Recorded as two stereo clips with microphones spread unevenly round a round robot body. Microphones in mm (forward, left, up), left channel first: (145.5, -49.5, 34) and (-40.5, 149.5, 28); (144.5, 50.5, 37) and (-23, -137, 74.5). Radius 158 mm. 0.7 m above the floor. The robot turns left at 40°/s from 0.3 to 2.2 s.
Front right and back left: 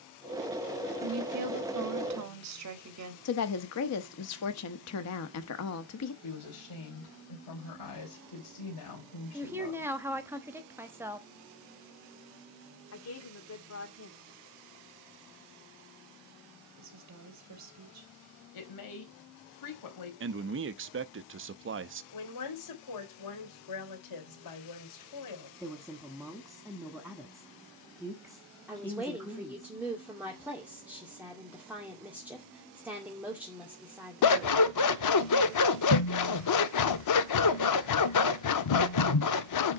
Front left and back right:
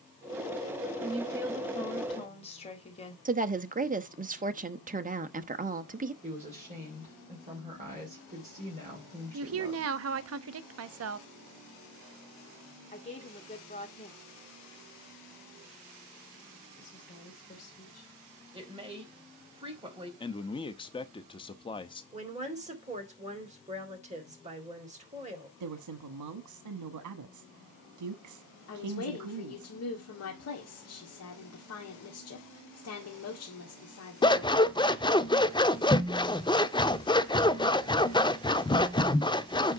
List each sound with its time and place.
1.0 s a woman speaking: 160° left, 1.6 m; by 3.1 s 115° left, 1.6 m
3.2 s a woman speaking: 70° right, 1.0 m
6.2 s a woman speaking: 65° right, 3.5 m
9.3 s a woman speaking: 150° right, 0.8 m
12.9 s a woman speaking: 15° right, 2 m
16.8 s a woman speaking: 110° left, 3.5 m
18.5 s a woman speaking: 60° right, 3.5 m
20.2 s a man speaking: 105° left, 0.7 m
22.1 s a woman speaking: 65° right, 3.5 m
25.6 s a woman speaking: 135° right, 1.0 m
28.7 s a woman speaking: 50° left, 2 m
34.2 s scissors: 30° right, 0.5 m